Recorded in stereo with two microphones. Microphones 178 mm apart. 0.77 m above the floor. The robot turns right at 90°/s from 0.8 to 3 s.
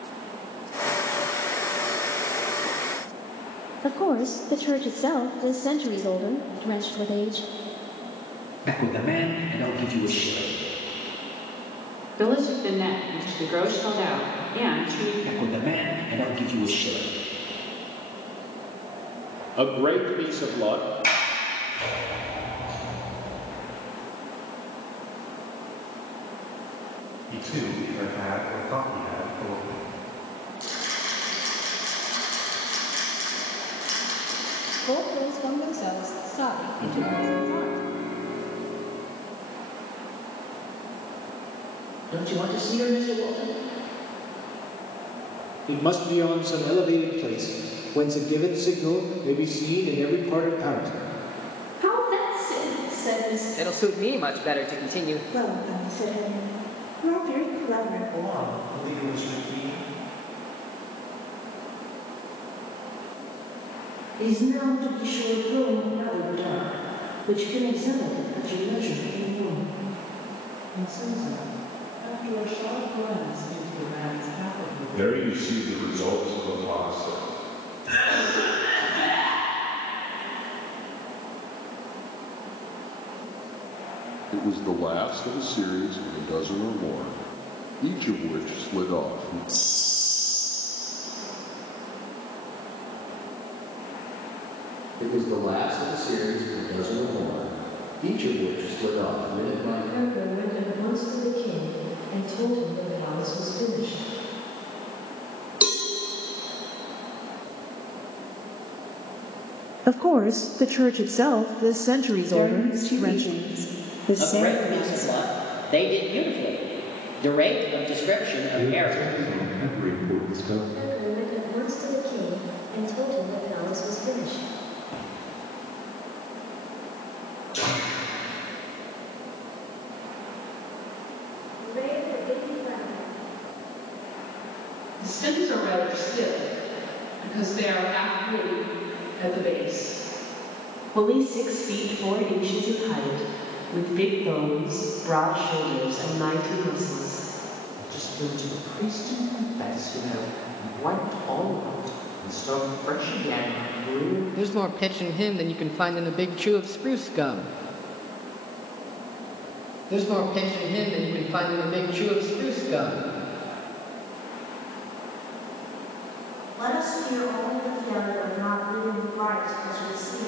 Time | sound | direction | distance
3.8 | a woman speaking | 25° left (ahead or behind) | 0.8 m
8.7 | a man speaking | 65° left (ahead or behind) | 1.6 m
12.2 | a woman speaking | 15° right (ahead or behind) | 2.5 m
15.2 | a man speaking | 40° right (ahead or behind) | 1.6 m
19.6 | a man speaking | 35° right (ahead or behind) | 1.5 m
21.0 | a sliding door | 55° left (ahead or behind) | 5 m
27.3 | a man speaking | 20° right (ahead or behind) | 2.5 m
29.6 | ticking | 55° right (ahead or behind) | 4 m
34.9 | a woman speaking | 40° left (ahead or behind) | 1.0 m
36.8 | a piano | 60° right (ahead or behind) | 2 m
42.1 | a man speaking | 15° right (ahead or behind) | 3 m
45.7 | a man speaking | 20° left (ahead or behind) | 1.6 m
51.8 | a woman speaking | 55° right (ahead or behind) | 1.9 m
53.6 | a man speaking | 10° left (ahead or behind) | 0.7 m
55.3 | a woman speaking | 75° left (ahead or behind) | 1.8 m
58.1 | a man speaking | 25° right (ahead or behind) | 4.5 m
64.2 | a woman speaking | 65° right (ahead or behind) | 2.5 m
70.7 | a woman speaking | 50° right (ahead or behind) | 3 m
75.0 | a man speaking | 45° right (ahead or behind) | 3.5 m
77.9 | a cough | 60° left (ahead or behind) | 6 m
84.3 | a man speaking | 25° left (ahead or behind) | 1.0 m
89.5 | a rattle | 25° left (ahead or behind) | 4.5 m
95.0 | a man speaking | 50° right (ahead or behind) | 3 m
99.9 | a woman speaking | 55° left (ahead or behind) | 4.5 m
105.6 | a cowbell | 10° right (ahead or behind) | 1.5 m
109.9 | a woman speaking | 15° right (ahead or behind) | 0.6 m
112.3 | a woman speaking | 35° left (ahead or behind) | 1.2 m
114.2 | a man speaking | 50° left (ahead or behind) | 1.7 m
118.6 | a man speaking | 55° right (ahead or behind) | 2 m
120.8 | a woman speaking | 65° right (ahead or behind) | 2.5 m
124.9 | a splash | 40° left (ahead or behind) | 5.5 m
131.6 | a woman speaking | 70° left (ahead or behind) | 5 m
135.0 | a woman speaking | 80° left | 6 m
140.9 | a woman speaking | 5° right (ahead or behind) | 4.5 m
147.8 | a woman speaking | 20° left (ahead or behind) | 3 m
154.4 | a man speaking | centre (ahead or behind) | 0.6 m
159.9 | a man speaking | centre (ahead or behind) | 3 m
166.6 | a woman speaking | 25° left (ahead or behind) | 6 m